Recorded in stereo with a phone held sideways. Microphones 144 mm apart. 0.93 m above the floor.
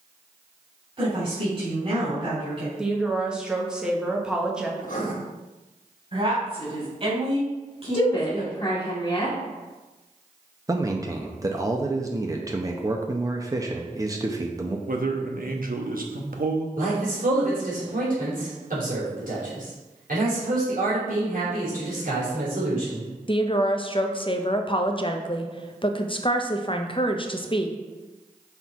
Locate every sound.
1.0 s a woman speaking: 35° right (ahead or behind), 3 m
2.8 s a woman speaking: 5° right (ahead or behind), 1.3 m
4.8 s writing: 65° left (ahead or behind), 1.6 m
6.1 s a woman speaking: 40° right (ahead or behind), 3.5 m
7.9 s a woman speaking: 20° left (ahead or behind), 1.7 m
10.7 s a man speaking: 25° right (ahead or behind), 0.6 m
14.9 s a man speaking: 80° right, 1.0 m
16.8 s a man speaking: 70° right (ahead or behind), 3.5 m
23.3 s a woman speaking: 35° left (ahead or behind), 0.6 m